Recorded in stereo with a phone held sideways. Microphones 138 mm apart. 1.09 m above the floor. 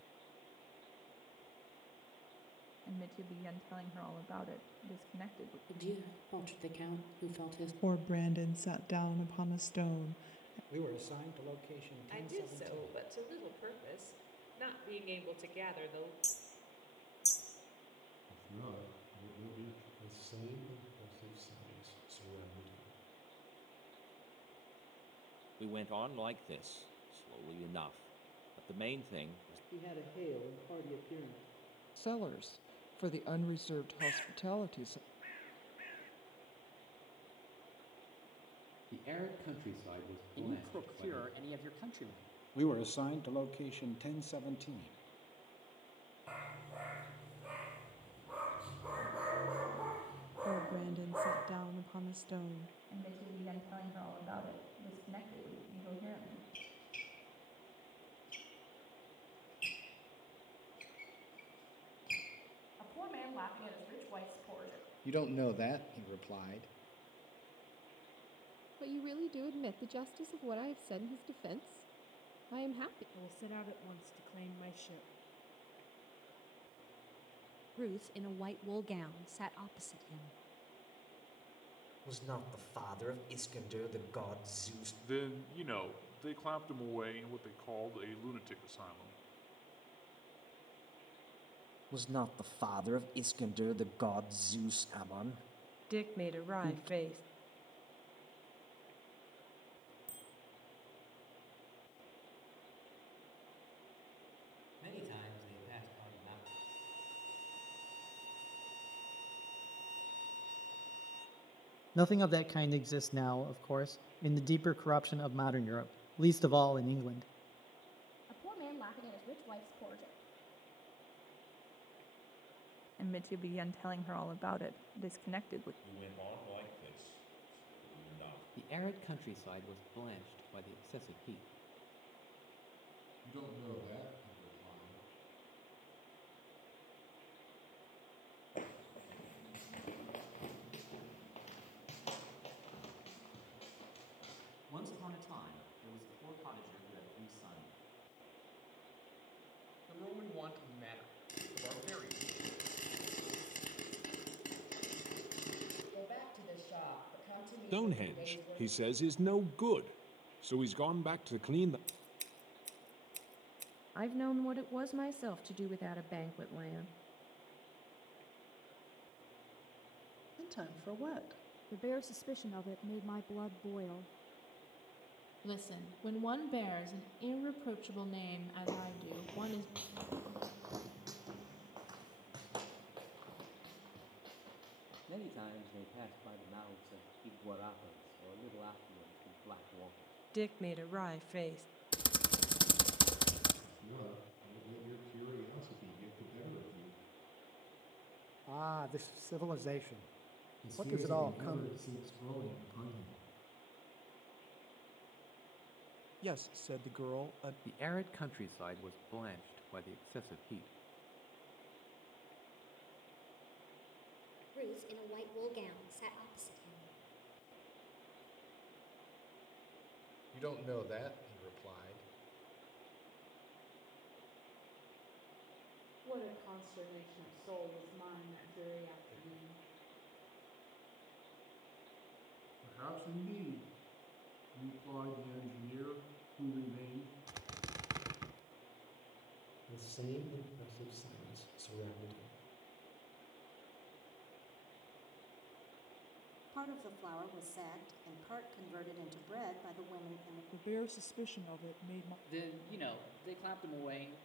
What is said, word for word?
And Mitya began telling her all about it, disconnected with Adieu, faltered the Count, who felt his... Poor Brandon sat down upon a stone. We were assigned to location ten seventeen. I did so, but to little purpose, not being able to gather the... If not, it will be the same impressive sights surrounding you. We went on like this, slowly enough. But the main thing was... He had a hale and hearty appearance. Cellars for the unreserved hospitality. The arid countryside was blasted. Can you procure any of your countrymen? We were assigned to location ten seventeen. Poor Brandon sat down upon a stone. And Mitya began telling her all about it, disconnected, incoherently. A poor man laughing at his rich wife's portrait. You don't know that, he replied. But you really do admit the justice of what I have said in his defense? I am happy. I will set out at once to claim my ship. Ruth, in a white wool gown, sat opposite him. Was not the father of Iskander the god Zeus? Then, you know, they clapped him away in what they called a lunatic asylum. Was not the father of Iskander the god Zeus Ammon? Dick made a wry face. Nothing of that kind exists now, of course, in the deeper corruption of modern Europe, least of all in England. A poor man laughing at his rich wife's portrait. And Mitya began telling her all about it, disconnected with... We went on like this. Enough. The arid countryside was blanched by the excessive heat. You don't know that. Once upon a time, there was a poor cottager who had three sons. The Roman wanted matter, barbarians. Go back to the shop. But come to me. Stonehenge, he says, is no good. So he's gone back to clean the... I've known what it was myself to do without a banquet lamp. In time for what? The bare suspicion of it made my blood boil. Listen, when one bears an irreproachable name, as I do, one is... Many times they passed by the mouths of Iguarapes, or a little afterwards in black water. Dick made a wry face. Well, don't let your curiosity get the better of you. Ah, this civilization. It what does it all come to? Keeps growing upon you. Yes, said the girl. Uh, the arid countryside was blanched by the excessive heat. Ruth, in a white wool gown, sat opposite him. You don't know that, he replied. What a consternation of soul was mine that very afternoon. Perhaps indeed, replied the engineer, who remained. The same impressive silence surrounded him. Part of the flour was sacked and part converted into bread by the women in the... The bare suspicion of it made my... Then, you know, they clapped him away.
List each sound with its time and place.
2.9 s a woman speaking: centre (ahead or behind), 1.3 m
5.7 s a woman speaking: 80° left, 2.5 m
7.8 s a woman speaking: 65° left (ahead or behind), 0.9 m
10.7 s a man speaking: 70° right (ahead or behind), 3 m
12.1 s a woman speaking: 75° right (ahead or behind), 3.5 m
16.2 s hammering: 55° left (ahead or behind), 5 m
18.3 s a man speaking: 55° right (ahead or behind), 8 m
20.0 s a man speaking: 50° right (ahead or behind), 5 m
25.6 s a man speaking: 50° right (ahead or behind), 0.8 m
29.7 s a man speaking: 65° left (ahead or behind), 2.5 m
32.0 s a woman speaking: 40° left (ahead or behind), 0.8 m
34.0 s a bird: 85° left, 2 m
38.9 s a man speaking: 65° right (ahead or behind), 3 m
40.4 s a man speaking: 30° right (ahead or behind), 2.5 m
42.5 s a man speaking: 45° left (ahead or behind), 1.4 m
46.3 s a dog barking: 10° right (ahead or behind), 8 m
50.5 s a woman speaking: 35° right (ahead or behind), 1.0 m
52.9 s a woman speaking: 20° right (ahead or behind), 5 m
56.5 s a squeak: 85° left, 4 m
62.8 s a woman speaking: 15° left (ahead or behind), 9.5 m
65.0 s a man speaking: 70° left (ahead or behind), 1.4 m
68.8 s a woman speaking: 35° right (ahead or behind), 0.6 m
73.1 s a woman speaking: 55° left (ahead or behind), 1.1 m
77.8 s a woman speaking: centre (ahead or behind), 0.7 m
82.0 s a man speaking: 5° left (ahead or behind), 4.5 m
85.0 s a man speaking: 5° left (ahead or behind), 2.0 m
91.9 s a man speaking: 35° right (ahead or behind), 1.0 m
95.9 s a woman speaking: 10° right (ahead or behind), 1.2 m
100.1 s a bicycle bell: 40° left (ahead or behind), 9 m
104.8 s a man speaking: 65° right (ahead or behind), 9 m
106.5 s a violin: 75° right (ahead or behind), 3.5 m
112.0 s a man speaking: 25° left (ahead or behind), 0.7 m
118.3 s a woman speaking: 30° left (ahead or behind), 2 m
123.0 s a woman speaking: 15° left (ahead or behind), 0.5 m
125.8 s a man speaking: 75° left (ahead or behind), 6.5 m
128.6 s a man speaking: 50° left (ahead or behind), 1.4 m
133.2 s a man speaking: 40° right (ahead or behind), 9 m
138.6 s footsteps: 70° left (ahead or behind), 3 m; by 144.5 s 45° left (ahead or behind), 8.5 m
144.7 s a man speaking: 30° right (ahead or behind), 10 m
149.9 s a man speaking: 5° right (ahead or behind), 7 m
151.3 s a pop: 75° left (ahead or behind), 3.5 m
155.9 s a woman speaking: 80° left, 5.5 m
157.7 s a man speaking: 50° right (ahead or behind), 0.6 m
161.9 s scissors: 60° right (ahead or behind), 1.4 m
163.9 s a woman speaking: 10° right (ahead or behind), 0.9 m
170.4 s a woman speaking: 5° right (ahead or behind), 3 m
171.7 s a woman speaking: 25° left (ahead or behind), 0.6 m
175.4 s a woman speaking: 40° left (ahead or behind), 1.9 m
178.7 s footsteps: 25° left (ahead or behind), 1.2 m; by 185.0 s 35° right (ahead or behind), 6.5 m
185.1 s a man speaking: 40° right (ahead or behind), 2 m
190.3 s a woman speaking: centre (ahead or behind), 1.0 m
191.9 s typing on a keyboard: 35° left (ahead or behind), 1.2 m
193.6 s a man speaking: 70° right (ahead or behind), 8.5 m
198.5 s a man speaking: 15° right (ahead or behind), 1.2 m
200.6 s a man speaking: 30° left (ahead or behind), 9 m
206.2 s a man speaking: 40° right (ahead or behind), 0.7 m
207.7 s a man speaking: 15° left (ahead or behind), 1.1 m
214.6 s a woman speaking: 80° left, 3.5 m
220.3 s a man speaking: 5° left (ahead or behind), 3.5 m
226.1 s a woman speaking: 35° right (ahead or behind), 3.5 m
232.6 s a man speaking: 15° right (ahead or behind), 9 m
237.3 s a squeak: 25° right (ahead or behind), 0.8 m
239.7 s a man speaking: 45° left (ahead or behind), 5 m
246.5 s a woman speaking: 30° right (ahead or behind), 3.5 m
250.5 s a woman speaking: 55° left (ahead or behind), 1.0 m
252.3 s a man speaking: 75° left (ahead or behind), 3 m